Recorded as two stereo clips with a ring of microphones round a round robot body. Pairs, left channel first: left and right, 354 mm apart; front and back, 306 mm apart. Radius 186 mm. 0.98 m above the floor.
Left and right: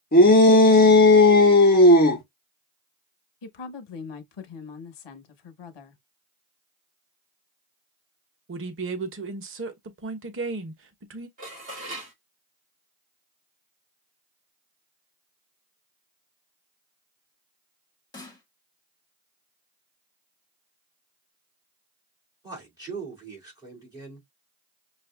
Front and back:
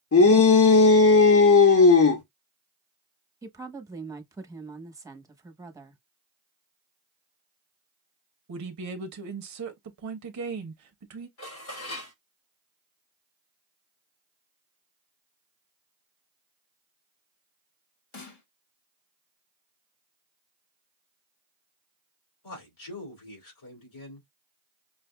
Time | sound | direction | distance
0.1 | a shout | 30° left | 1.1 m
3.4 | a woman speaking | 100° left | 1.1 m
8.5 | a woman speaking | 145° right | 0.9 m
11.4 | dishes clattering | 20° right | 3 m
18.1 | a snare drum | 10° left | 1.8 m
22.4 | a man speaking | 10° right | 2.5 m